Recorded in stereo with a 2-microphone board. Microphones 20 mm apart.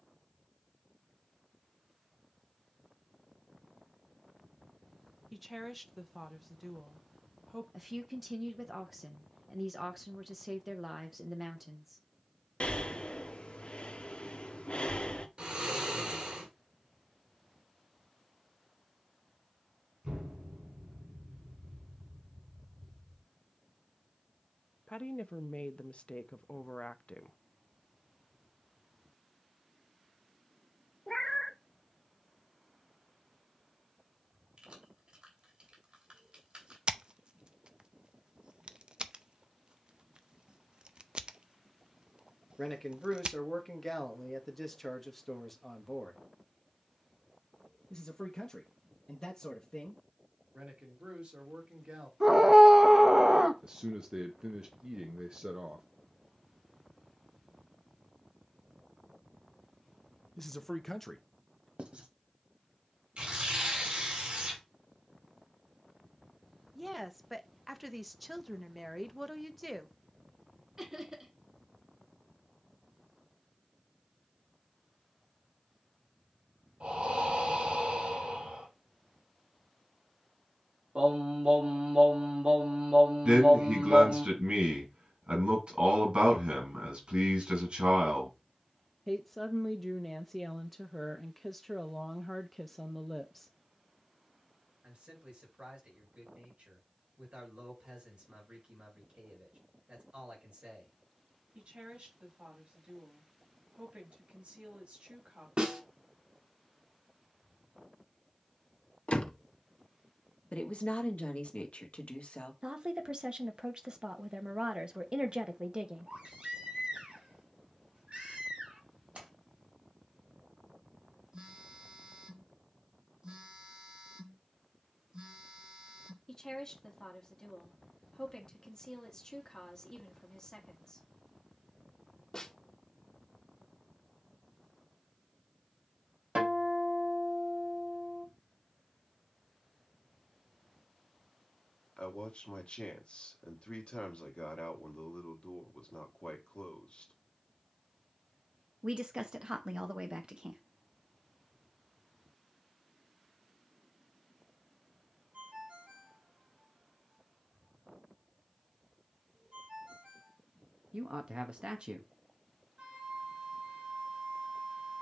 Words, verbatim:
He cherished the thought of the duel. Hope a few continued with oxen, and these oxen were to save their lives in the mountains. Patty never made the mistake of overacting. Rennick and Bruce are working gallantly at the discharge of stores on board. This is a free country, and that sort of thing. Rennick and Bruce are working gallantly. As soon as they had finished eating, they set off. This is a free country. Yes, but after these children are married, what'll you do? Then he glanced at me and looked all about him as pleased as a child. Kate suddenly drew Nancy Ellen to her and kissed her a long, hard kiss on the lips. I'm simply surprised at your good nature. With our low peasants, Mavriki Mavrikeyevich. That's all I can say. He cherished the thought of the duel, hoping to conceal its true cause. But it was not in Johnny's nature to do so. Softly the procession approached the spot where their marauders were energetically digging. He cherished the thought of the duel, hoping to conceal its true cause even from his seconds. I watched my chance, and three times I got out when the little door was not quite closed. We discussed it hotly all the way back to camp. You ought to have a statue.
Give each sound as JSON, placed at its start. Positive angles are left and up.
{"t": 5.3, "sound": "a woman speaking", "side_deg": -5, "distance_m": 0.8}
{"t": 7.7, "sound": "a woman speaking", "side_deg": -10, "distance_m": 0.8}
{"t": 12.6, "sound": "breathing", "side_deg": 65, "distance_m": 1.0}
{"t": 15.4, "sound": "snoring", "side_deg": -60, "distance_m": 3.5}
{"t": 20.0, "sound": "an explosion", "side_deg": -60, "distance_m": 5.0}
{"t": 24.9, "sound": "a woman speaking", "side_deg": 65, "distance_m": 0.5}
{"t": 31.1, "sound": "a cat meowing", "side_deg": 25, "distance_m": 0.7}
{"t": 34.6, "sound": "keys jangling", "side_deg": -55, "distance_m": 3.0}
{"t": 36.9, "sound": "scissors", "side_deg": -50, "distance_m": 0.5}
{"t": 42.6, "sound": "a man speaking", "side_deg": 5, "distance_m": 1.6}
{"t": 47.9, "sound": "a man speaking", "side_deg": 30, "distance_m": 1.0}
{"t": 50.5, "sound": "a man speaking", "side_deg": -65, "distance_m": 2.5}
{"t": 52.2, "sound": "a scream", "side_deg": -25, "distance_m": 0.9}
{"t": 53.6, "sound": "a man speaking", "side_deg": -40, "distance_m": 0.8}
{"t": 60.4, "sound": "a man speaking", "side_deg": 10, "distance_m": 0.8}
{"t": 61.8, "sound": "writing", "side_deg": -60, "distance_m": 1.1}
{"t": 63.2, "sound": "tearing paper", "side_deg": -70, "distance_m": 3.5}
{"t": 66.8, "sound": "a woman speaking", "side_deg": -5, "distance_m": 0.7}
{"t": 70.8, "sound": "laughter", "side_deg": -25, "distance_m": 1.6}
{"t": 76.8, "sound": "breathing", "side_deg": -80, "distance_m": 5.0}
{"t": 81.0, "sound": "singing", "side_deg": -60, "distance_m": 2.5}
{"t": 83.2, "sound": "a man speaking", "side_deg": -60, "distance_m": 5.0}
{"t": 89.1, "sound": "a woman speaking", "side_deg": 5, "distance_m": 0.6}
{"t": 94.8, "sound": "a man speaking", "side_deg": -85, "distance_m": 5.5}
{"t": 101.5, "sound": "a woman speaking", "side_deg": -80, "distance_m": 4.5}
{"t": 105.6, "sound": "a snare drum", "side_deg": -55, "distance_m": 2.5}
{"t": 109.1, "sound": "a door slam", "side_deg": 75, "distance_m": 1.1}
{"t": 110.5, "sound": "a woman speaking", "side_deg": 70, "distance_m": 1.5}
{"t": 112.6, "sound": "a woman speaking", "side_deg": -45, "distance_m": 1.1}
{"t": 116.1, "sound": "a baby crying", "side_deg": -70, "distance_m": 4.5}
{"t": 119.2, "sound": "a splash", "side_deg": -90, "distance_m": 2.5}
{"t": 121.3, "sound": "a phone buzzing", "side_deg": -45, "distance_m": 3.0}
{"t": 126.3, "sound": "a woman speaking", "side_deg": 20, "distance_m": 2.0}
{"t": 132.3, "sound": "a snare drum", "side_deg": 25, "distance_m": 2.0}
{"t": 136.3, "sound": "a guitar", "side_deg": -85, "distance_m": 3.5}
{"t": 142.0, "sound": "a man speaking", "side_deg": 55, "distance_m": 1.7}
{"t": 148.8, "sound": "a woman speaking", "side_deg": -50, "distance_m": 0.8}
{"t": 155.3, "sound": "a ringtone", "side_deg": -90, "distance_m": 4.5}
{"t": 160.9, "sound": "a man speaking", "side_deg": -55, "distance_m": 1.1}
{"t": 162.8, "sound": "a flute", "side_deg": -65, "distance_m": 3.5}